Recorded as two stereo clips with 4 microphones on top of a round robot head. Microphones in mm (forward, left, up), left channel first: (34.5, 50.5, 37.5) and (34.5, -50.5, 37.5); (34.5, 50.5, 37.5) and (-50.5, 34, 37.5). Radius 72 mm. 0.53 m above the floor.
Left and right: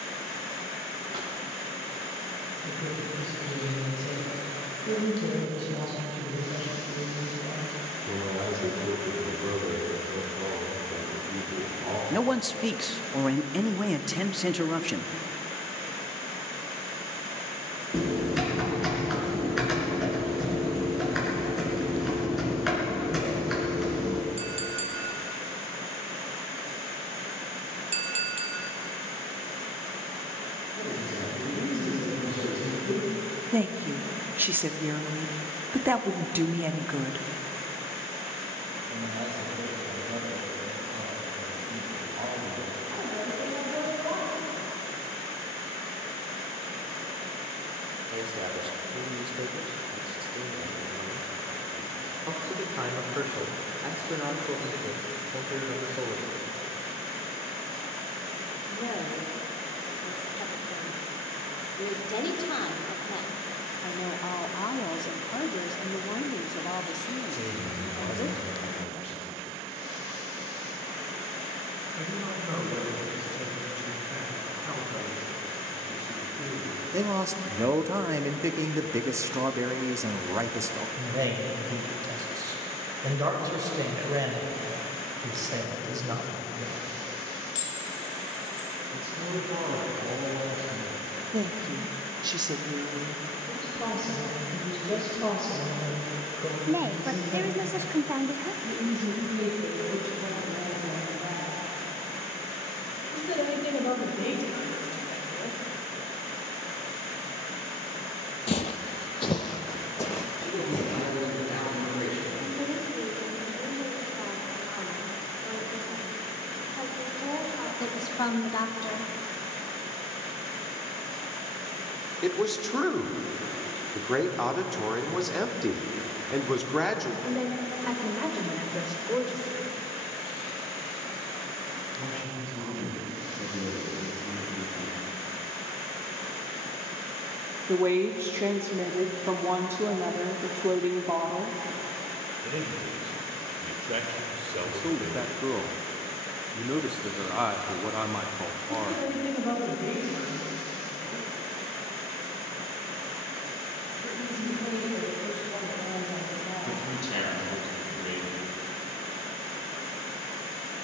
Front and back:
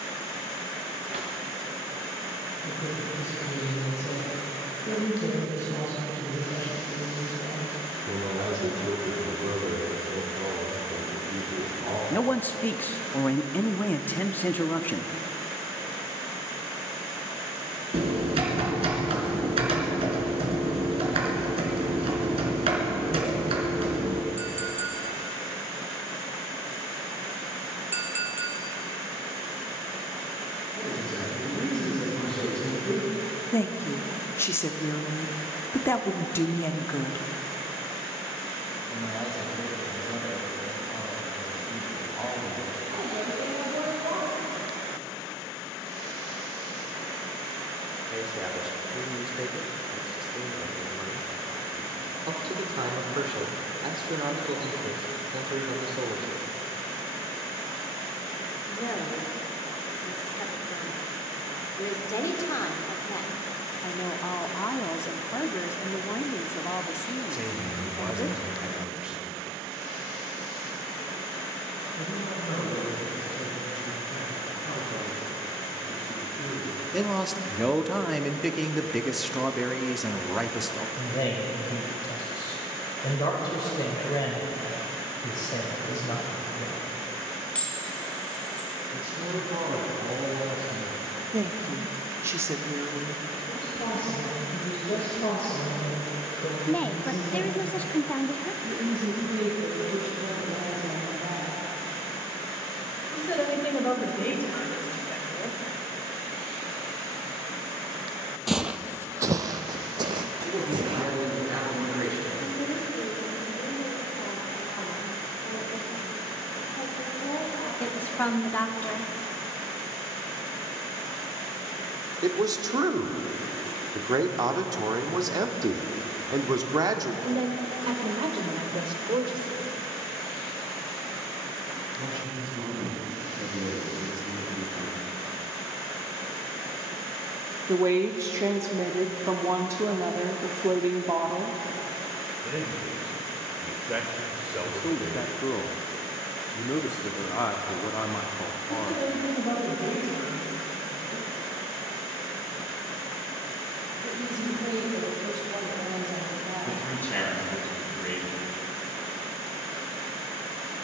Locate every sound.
1.1 s footsteps: 150° right, 2 m
2.6 s a man speaking: 65° left, 7 m
8.1 s a man speaking: 145° right, 5 m
12.1 s a man speaking: straight ahead, 0.7 m
17.9 s typing on a keyboard: straight behind, 2.5 m
24.4 s a clink: 100° right, 1.1 m
30.8 s a man speaking: 90° left, 7.5 m
33.5 s a woman speaking: 30° right, 0.9 m
38.8 s a man speaking: 75° right, 3.5 m
42.9 s a woman speaking: 160° right, 3.5 m
48.1 s a man speaking: 90° right, 1.4 m
52.3 s a man speaking: 160° right, 1.4 m
58.7 s a woman speaking: 60° left, 1.6 m
63.8 s a woman speaking: 60° left, 0.9 m
67.3 s a man speaking: 115° left, 3 m
72.0 s a man speaking: 10° right, 5.5 m
76.9 s a man speaking: 85° right, 0.8 m
81.0 s a man speaking: 40° right, 3 m
87.5 s dishes clattering: 85° left, 5.5 m
88.9 s a man speaking: 135° right, 4 m
91.3 s a woman speaking: 120° right, 1.0 m
93.5 s a woman speaking: 10° left, 2.5 m
96.7 s a woman speaking: 50° right, 0.7 m
98.6 s a woman speaking: 150° right, 4.5 m
103.1 s a woman speaking: 80° left, 2.5 m
108.5 s footsteps: 105° left, 0.7 m; by 111.1 s 170° left, 1.8 m
110.4 s a man speaking: 145° left, 6 m
112.4 s a woman speaking: 10° left, 2.5 m
117.8 s a woman speaking: 70° left, 1.5 m
122.2 s a man speaking: straight behind, 1.2 m
127.2 s a woman speaking: 175° right, 1.8 m
132.0 s a man speaking: 170° left, 5 m
137.7 s a woman speaking: 140° right, 0.8 m
142.4 s a man speaking: 95° right, 1.6 m
144.7 s a man speaking: 15° right, 0.8 m
148.7 s a woman speaking: 20° left, 5.5 m
154.0 s a woman speaking: 155° left, 3 m
156.7 s a man speaking: 80° left, 5.5 m